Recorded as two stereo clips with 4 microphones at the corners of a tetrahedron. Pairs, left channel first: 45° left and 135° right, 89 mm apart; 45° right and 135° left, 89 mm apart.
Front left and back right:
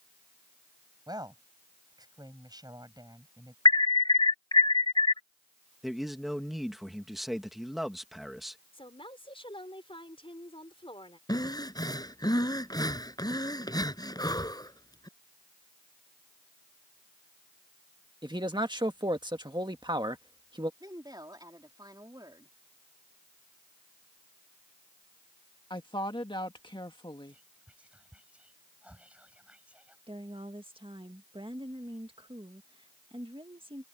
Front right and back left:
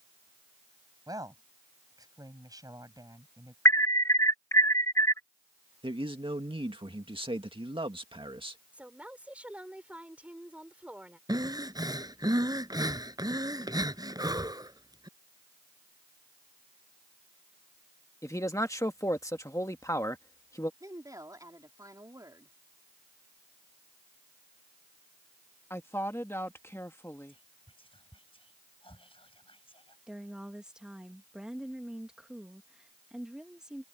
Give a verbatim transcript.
Well, exclaimed Michel Ardan in a... There is no need for him to say that he loves Paris. So Mousy shall only find tins on the floor now. If he does not show forth such a holy power, he will... Then Bill added a final word. I thought it out carefully. During all this time, Brandon remained cool and really seemed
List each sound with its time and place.
1.1 s a woman speaking: straight behind
3.6 s an alarm: 10° left
5.8 s a man speaking: 135° left
8.7 s a woman speaking: 60° left
11.3 s breathing: 90° left
18.2 s a man speaking: 100° right
20.8 s a woman speaking: 175° right
25.7 s a woman speaking: 15° left
27.3 s whispering: 60° right
30.1 s a woman speaking: 145° right